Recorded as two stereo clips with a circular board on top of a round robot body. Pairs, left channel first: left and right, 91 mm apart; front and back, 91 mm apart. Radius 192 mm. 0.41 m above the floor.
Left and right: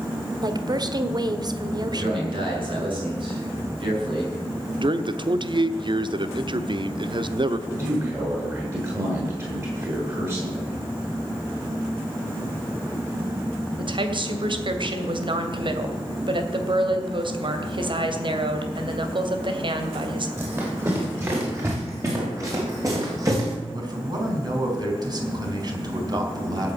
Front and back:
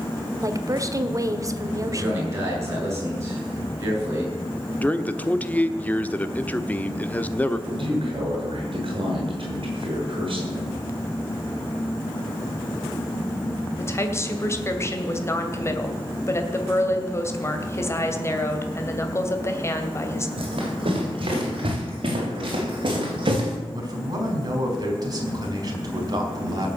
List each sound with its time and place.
0.4 s a woman speaking: 130° right, 1.7 m
1.9 s a man speaking: 120° right, 9 m
4.8 s a man speaking: 70° right, 1.3 m
7.7 s a man speaking: 150° right, 8 m
13.8 s a woman speaking: 60° right, 2.5 m
20.4 s running footsteps: 155° right, 7.5 m; by 23.6 s 140° right, 6.5 m
23.7 s a man speaking: 135° right, 4.5 m